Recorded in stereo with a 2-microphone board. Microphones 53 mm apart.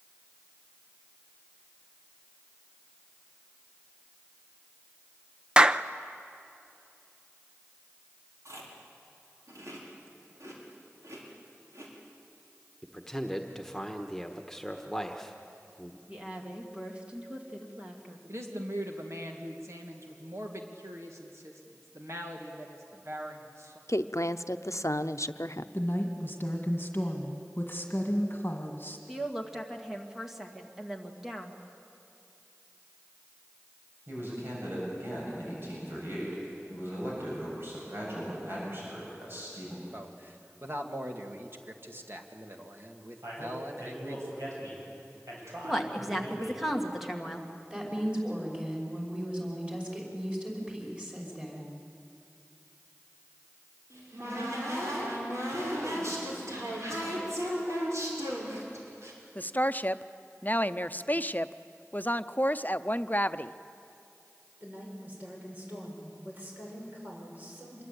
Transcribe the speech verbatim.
He pretended to find the elixir of life. The Abbe burst into a fit of laughter. It is the mood of a man who examines with morbid, curious insistence the malady that is devouring his soul. Kate glanced at the sun and shook her head. The night was dark and stormy, with scudding clouds. Theo looked up at him for a second, and then looked down. He was a candidate again in eighteen thirty-eight. He was elected over so fragile an atmosphere as Stephen. Oh, without more ado, each gripped his staff in the middle, and with fell and angry. What exactly was the cause of the turmoil? That means war again, when we was only just getting used to the peace, says Dad. My The starship, now a mere spaceship, was on course at one gravity. The night was dark and stormy, with scudding clouds.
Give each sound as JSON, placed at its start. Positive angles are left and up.
{"t": 5.6, "sound": "a clap", "side_deg": -20, "distance_m": 0.6}
{"t": 8.4, "sound": "chewing", "side_deg": -85, "distance_m": 4.5}
{"t": 12.8, "sound": "a man speaking", "side_deg": 5, "distance_m": 1.2}
{"t": 16.1, "sound": "a woman speaking", "side_deg": -20, "distance_m": 3.0}
{"t": 18.3, "sound": "a woman speaking", "side_deg": -65, "distance_m": 1.8}
{"t": 23.9, "sound": "a woman speaking", "side_deg": 70, "distance_m": 0.7}
{"t": 25.7, "sound": "a woman speaking", "side_deg": 45, "distance_m": 2.0}
{"t": 29.1, "sound": "a woman speaking", "side_deg": -5, "distance_m": 2.0}
{"t": 34.1, "sound": "a man speaking", "side_deg": -45, "distance_m": 7.5}
{"t": 39.9, "sound": "a man speaking", "side_deg": -50, "distance_m": 2.0}
{"t": 43.2, "sound": "a man speaking", "side_deg": -80, "distance_m": 9.5}
{"t": 45.6, "sound": "a woman speaking", "side_deg": 0, "distance_m": 2.0}
{"t": 47.7, "sound": "a woman speaking", "side_deg": -25, "distance_m": 6.0}
{"t": 53.9, "sound": "a cupboard door", "side_deg": -70, "distance_m": 5.5}
{"t": 59.4, "sound": "a woman speaking", "side_deg": 35, "distance_m": 0.6}
{"t": 64.6, "sound": "a woman speaking", "side_deg": -35, "distance_m": 6.5}